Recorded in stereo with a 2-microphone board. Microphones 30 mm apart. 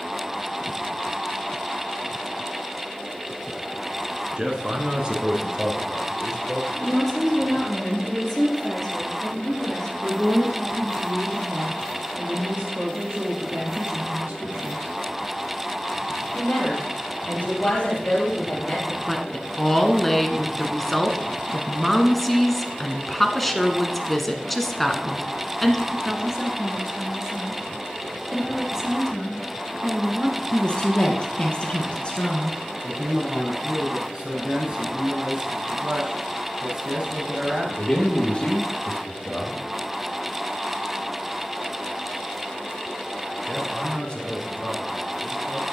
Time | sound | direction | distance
4.4 | a man speaking | 35° right (ahead or behind) | 1.3 m
6.7 | a woman speaking | centre (ahead or behind) | 3.5 m
10.0 | a woman speaking | 60° right (ahead or behind) | 5 m
16.4 | a woman speaking | 40° left (ahead or behind) | 3 m
19.1 | a woman speaking | 5° left (ahead or behind) | 1.1 m
25.9 | a woman speaking | 20° right (ahead or behind) | 1.8 m
30.5 | a woman speaking | 40° left (ahead or behind) | 1.4 m
32.8 | a man speaking | 35° right (ahead or behind) | 3.5 m
37.8 | a man speaking | 40° left (ahead or behind) | 1.7 m
43.5 | a man speaking | 35° left (ahead or behind) | 2 m